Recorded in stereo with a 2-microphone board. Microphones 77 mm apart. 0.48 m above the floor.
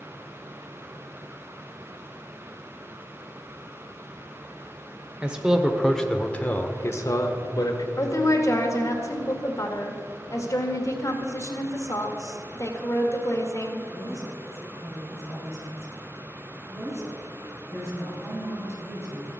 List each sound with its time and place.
5.2 s a man speaking: 15° right (ahead or behind), 1.2 m; by 7.9 s 60° left (ahead or behind), 1.4 m
8.0 s a woman speaking: 40° left (ahead or behind), 1.8 m
13.9 s a woman speaking: 40° right (ahead or behind), 5.5 m